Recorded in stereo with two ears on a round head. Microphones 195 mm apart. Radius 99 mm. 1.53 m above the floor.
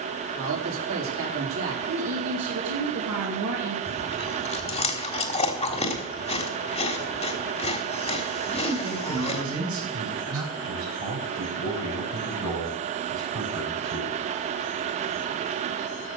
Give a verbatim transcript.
Well, this place, Pepper Jack. Mm, you can switch me to far more and You know, it was insane because it was closed before we opened the door. It's perfectly cool.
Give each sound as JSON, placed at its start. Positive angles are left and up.
{"t": 0.3, "sound": "a man speaking", "side_deg": -75, "distance_m": 4.0}
{"t": 1.9, "sound": "a woman speaking", "side_deg": -85, "distance_m": 2.5}
{"t": 3.9, "sound": "chewing", "side_deg": 30, "distance_m": 1.6}
{"t": 8.5, "sound": "a man speaking", "side_deg": -70, "distance_m": 8.0}
{"t": 9.9, "sound": "a man speaking", "side_deg": -65, "distance_m": 8.0}